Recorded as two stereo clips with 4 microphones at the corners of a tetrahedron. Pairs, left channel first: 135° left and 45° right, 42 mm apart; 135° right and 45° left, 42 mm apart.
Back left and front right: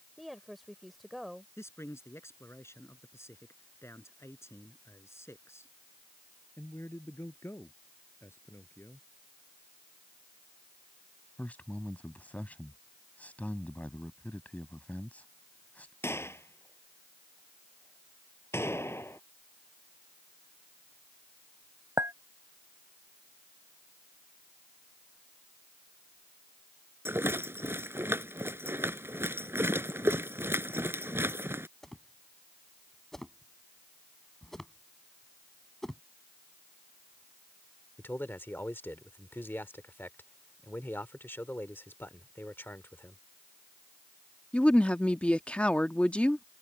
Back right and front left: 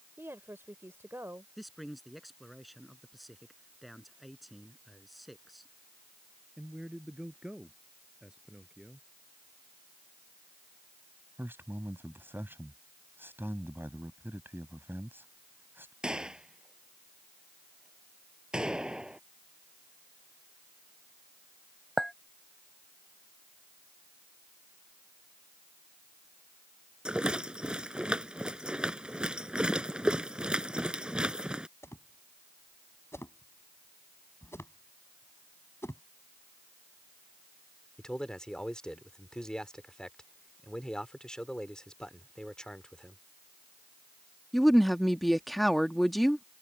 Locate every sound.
0.2 s a woman speaking: 45° left
1.6 s a man speaking: 135° left
6.6 s a man speaking: 115° left
11.4 s a man speaking: 80° left
16.0 s a gunshot: 115° left
22.0 s a clink: 55° right
27.1 s a rattle: 25° right
31.8 s a whoosh: 145° right
38.0 s a man speaking: 150° left
44.5 s a woman speaking: 140° left